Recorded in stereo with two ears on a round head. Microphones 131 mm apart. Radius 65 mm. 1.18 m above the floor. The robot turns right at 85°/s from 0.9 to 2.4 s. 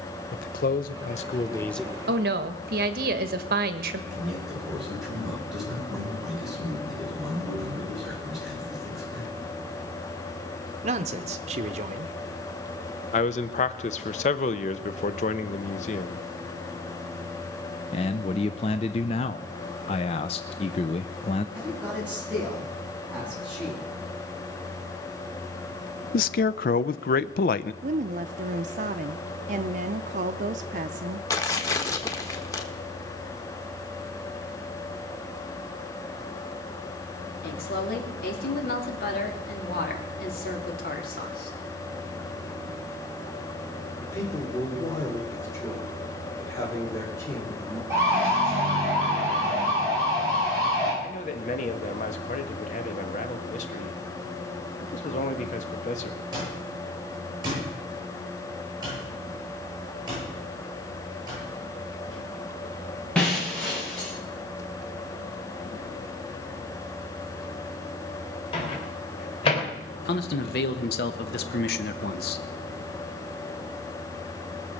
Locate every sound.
0.3 s a man speaking: 100° left, 0.8 m; by 2.0 s 170° right, 0.8 m
2.1 s a woman speaking: 75° right (ahead or behind), 1.2 m; by 4.0 s 70° right (ahead or behind), 1.2 m
4.1 s a man speaking: 5° right (ahead or behind), 9 m
10.8 s a man speaking: 45° right (ahead or behind), 0.8 m
13.1 s a man speaking: 50° left (ahead or behind), 0.9 m
17.9 s a man speaking: 40° left (ahead or behind), 0.6 m
21.6 s a man speaking: 10° right (ahead or behind), 9 m
26.1 s a man speaking: 65° left (ahead or behind), 0.5 m
27.8 s a woman speaking: 55° right (ahead or behind), 0.5 m
31.3 s tearing paper: 25° left (ahead or behind), 1.3 m
37.4 s a woman speaking: 70° left (ahead or behind), 3 m
44.0 s a man speaking: 20° left (ahead or behind), 4 m
47.9 s a siren: 20° right (ahead or behind), 9 m; by 50.9 s 25° right (ahead or behind), 10 m
51.0 s a man speaking: 55° left (ahead or behind), 1.7 m
56.3 s an alarm clock: 30° right (ahead or behind), 10 m
63.1 s breaking glass: 5° left (ahead or behind), 5 m
68.5 s a microwave: 40° left (ahead or behind), 4 m
70.0 s a man speaking: 75° left (ahead or behind), 1.0 m